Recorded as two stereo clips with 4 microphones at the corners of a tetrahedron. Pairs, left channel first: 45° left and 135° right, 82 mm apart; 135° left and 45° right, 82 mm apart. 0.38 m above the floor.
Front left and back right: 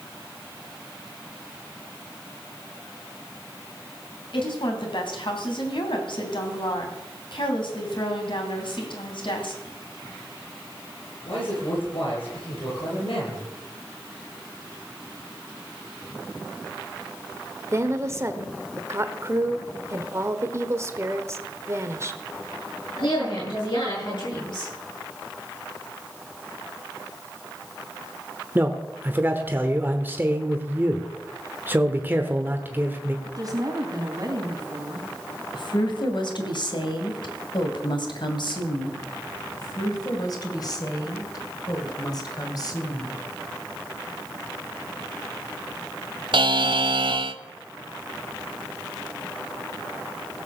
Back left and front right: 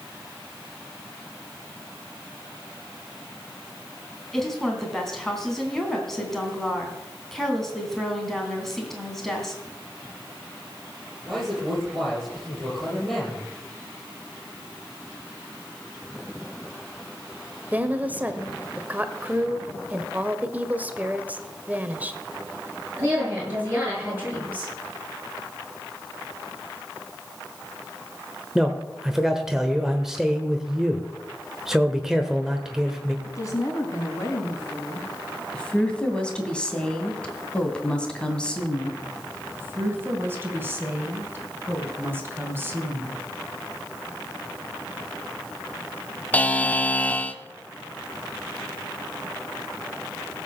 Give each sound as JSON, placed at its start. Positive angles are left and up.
{"t": 4.3, "sound": "a woman speaking", "azimuth_deg": 50, "distance_m": 3.0}
{"t": 11.2, "sound": "a man speaking", "azimuth_deg": 45, "distance_m": 9.0}
{"t": 17.7, "sound": "a woman speaking", "azimuth_deg": -105, "distance_m": 1.1}
{"t": 23.0, "sound": "a woman speaking", "azimuth_deg": 25, "distance_m": 7.5}
{"t": 28.6, "sound": "a man speaking", "azimuth_deg": -120, "distance_m": 1.0}
{"t": 33.2, "sound": "a woman speaking", "azimuth_deg": 180, "distance_m": 3.5}
{"t": 35.5, "sound": "a woman speaking", "azimuth_deg": 55, "distance_m": 2.5}
{"t": 39.6, "sound": "a woman speaking", "azimuth_deg": 15, "distance_m": 2.5}
{"t": 46.3, "sound": "a buzzer", "azimuth_deg": -155, "distance_m": 0.6}